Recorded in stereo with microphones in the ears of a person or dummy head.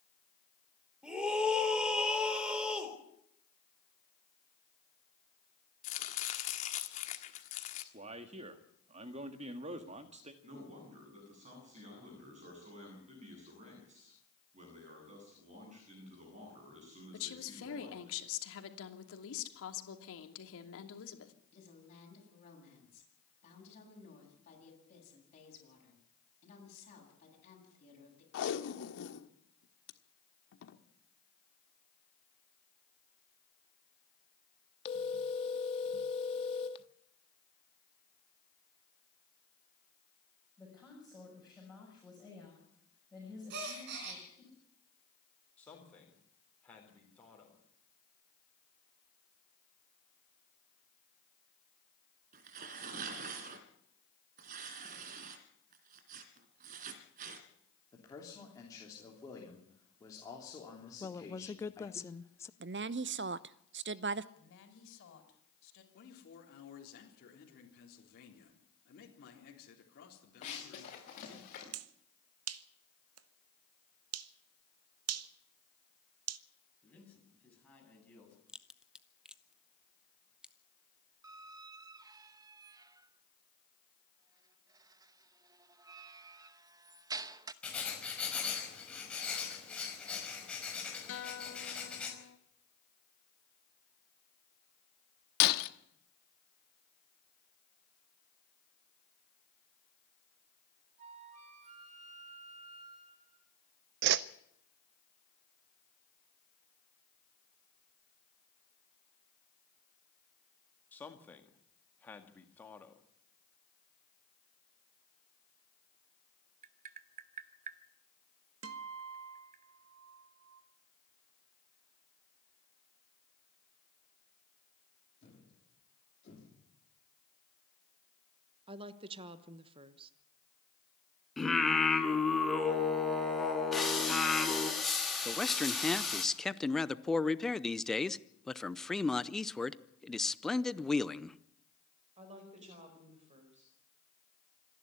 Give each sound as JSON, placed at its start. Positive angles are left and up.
{"t": 1.0, "sound": "a scream", "side_deg": -10, "distance_m": 4.0}
{"t": 5.8, "sound": "chopping", "side_deg": 45, "distance_m": 1.4}
{"t": 7.9, "sound": "a man speaking", "side_deg": -30, "distance_m": 1.7}
{"t": 10.4, "sound": "a man speaking", "side_deg": -35, "distance_m": 9.5}
{"t": 17.1, "sound": "a woman speaking", "side_deg": 80, "distance_m": 2.5}
{"t": 21.5, "sound": "a woman speaking", "side_deg": 35, "distance_m": 9.5}
{"t": 28.3, "sound": "tape being pulled", "side_deg": 65, "distance_m": 1.3}
{"t": 34.9, "sound": "a phone ringing", "side_deg": 30, "distance_m": 1.1}
{"t": 40.6, "sound": "a woman speaking", "side_deg": 0, "distance_m": 6.5}
{"t": 43.5, "sound": "a gasp", "side_deg": -55, "distance_m": 3.0}
{"t": 45.6, "sound": "a man speaking", "side_deg": 15, "distance_m": 4.0}
{"t": 52.3, "sound": "tearing paper", "side_deg": -55, "distance_m": 2.5}
{"t": 57.9, "sound": "a man speaking", "side_deg": 15, "distance_m": 3.5}
{"t": 61.0, "sound": "a woman speaking", "side_deg": 15, "distance_m": 0.5}
{"t": 62.6, "sound": "a woman speaking", "side_deg": -55, "distance_m": 0.7}
{"t": 64.3, "sound": "a woman speaking", "side_deg": 75, "distance_m": 4.5}
{"t": 65.9, "sound": "a man speaking", "side_deg": 50, "distance_m": 4.0}
{"t": 70.4, "sound": "running footsteps", "side_deg": 35, "distance_m": 6.0}
{"t": 71.7, "sound": "a finger snap", "side_deg": -80, "distance_m": 0.8}
{"t": 76.8, "sound": "a man speaking", "side_deg": 5, "distance_m": 8.0}
{"t": 78.5, "sound": "a crack", "side_deg": 0, "distance_m": 0.6}
{"t": 81.2, "sound": "a squeak", "side_deg": -25, "distance_m": 0.8}
{"t": 87.6, "sound": "writing", "side_deg": 0, "distance_m": 5.5}
{"t": 91.1, "sound": "a guitar", "side_deg": 65, "distance_m": 1.3}
{"t": 95.4, "sound": "breaking glass", "side_deg": 60, "distance_m": 1.1}
{"t": 101.0, "sound": "a flute", "side_deg": -45, "distance_m": 3.0}
{"t": 104.0, "sound": "a whoosh", "side_deg": -55, "distance_m": 0.6}
{"t": 110.9, "sound": "a man speaking", "side_deg": 15, "distance_m": 1.9}
{"t": 116.6, "sound": "tapping", "side_deg": -50, "distance_m": 0.9}
{"t": 118.6, "sound": "a guitar", "side_deg": -80, "distance_m": 1.5}
{"t": 125.2, "sound": "a thud", "side_deg": 35, "distance_m": 9.5}
{"t": 128.7, "sound": "a woman speaking", "side_deg": -35, "distance_m": 1.1}
{"t": 131.4, "sound": "singing", "side_deg": -5, "distance_m": 2.5}
{"t": 133.7, "sound": "breathing", "side_deg": 5, "distance_m": 2.5}
{"t": 135.2, "sound": "a man speaking", "side_deg": 0, "distance_m": 0.6}
{"t": 142.2, "sound": "a woman speaking", "side_deg": -30, "distance_m": 4.5}